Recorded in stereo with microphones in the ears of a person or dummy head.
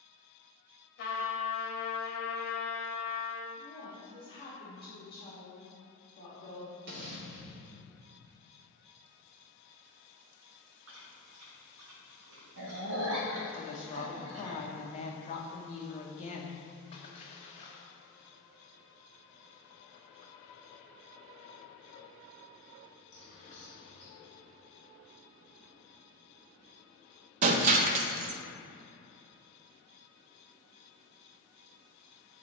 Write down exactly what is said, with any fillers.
What has happened to the child? Thought Bill. Billy started to cry, and the man dropped the needle again.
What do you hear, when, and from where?
1.0 s a trumpet: 50° left (ahead or behind), 1.2 m
3.6 s a woman speaking: 25° left (ahead or behind), 1.7 m
6.9 s an explosion: 65° right (ahead or behind), 1.1 m
10.9 s chewing: 65° right (ahead or behind), 1.0 m
13.6 s a woman speaking: 35° left (ahead or behind), 0.8 m
16.9 s a splash: 35° left (ahead or behind), 0.9 m
23.1 s a bird: 35° left (ahead or behind), 1.5 m
27.4 s breaking glass: 40° right (ahead or behind), 0.5 m